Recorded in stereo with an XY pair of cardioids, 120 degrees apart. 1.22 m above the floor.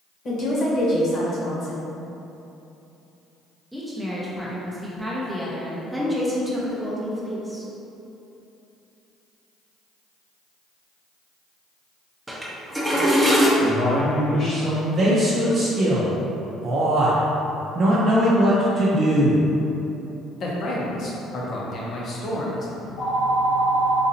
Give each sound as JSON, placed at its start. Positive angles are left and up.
{"t": 0.2, "sound": "a woman speaking", "azimuth_deg": 50, "distance_m": 1.2}
{"t": 3.7, "sound": "a woman speaking", "azimuth_deg": 0, "distance_m": 0.6}
{"t": 5.9, "sound": "a woman speaking", "azimuth_deg": 0, "distance_m": 0.8}
{"t": 12.3, "sound": "a toilet flushing", "azimuth_deg": -5, "distance_m": 0.7}
{"t": 13.6, "sound": "a man speaking", "azimuth_deg": 60, "distance_m": 1.5}
{"t": 14.9, "sound": "a man speaking", "azimuth_deg": -50, "distance_m": 0.5}
{"t": 20.4, "sound": "a man speaking", "azimuth_deg": 50, "distance_m": 0.8}
{"t": 22.8, "sound": "a phone ringing", "azimuth_deg": 60, "distance_m": 1.5}